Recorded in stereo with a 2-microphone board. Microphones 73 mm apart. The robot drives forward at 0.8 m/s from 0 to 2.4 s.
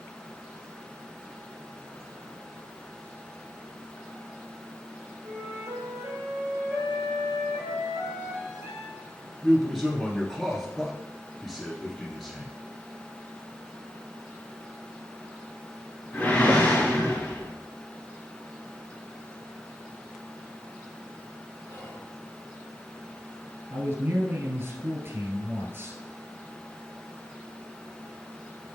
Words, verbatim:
You presume on your cloth, but, he said, lifting his hand. I was nearly in the school team once.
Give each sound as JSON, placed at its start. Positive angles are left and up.
{"t": 5.2, "sound": "a flute", "side_deg": -35, "distance_m": 2.0}
{"t": 9.4, "sound": "a man speaking", "side_deg": 0, "distance_m": 1.6}
{"t": 16.1, "sound": "a whoosh", "side_deg": 20, "distance_m": 1.1}
{"t": 21.7, "sound": "whispering", "side_deg": 30, "distance_m": 2.0}
{"t": 23.7, "sound": "a man speaking", "side_deg": -35, "distance_m": 1.8}